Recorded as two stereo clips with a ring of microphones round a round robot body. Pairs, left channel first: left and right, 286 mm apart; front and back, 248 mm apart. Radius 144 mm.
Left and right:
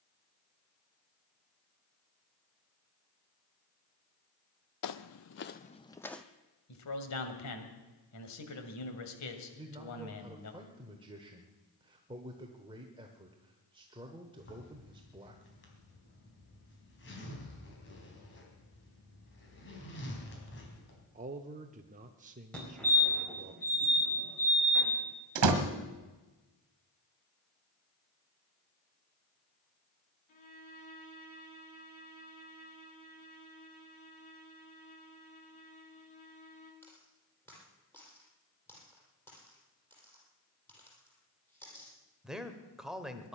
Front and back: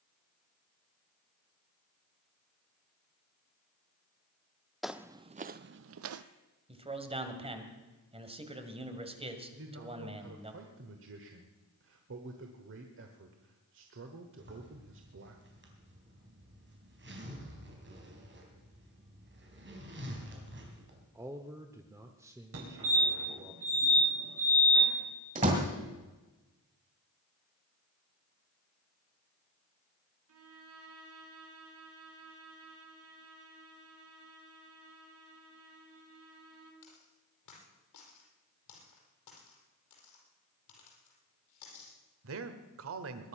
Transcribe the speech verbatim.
He throws down the pen, and the secret of the universe is, He did to not one want to man, no fight the magician, but with a great effort struggled to open his black. Oliver did not sing cheerfully while They're calling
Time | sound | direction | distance
4.8 | footsteps | 90° left | 0.7 m
6.7 | a man speaking | 115° left | 2 m
9.5 | a man speaking | 160° right | 1.2 m
14.4 | a zipper | 140° left | 4 m
21.1 | a man speaking | 115° right | 0.8 m
22.5 | a fire alarm | 175° left | 4 m
25.4 | a door slam | 115° right | 2.0 m
30.3 | a violin | 155° left | 3 m
36.8 | a dropped coin | 5° left | 4.5 m
42.2 | a man speaking | straight behind | 1.3 m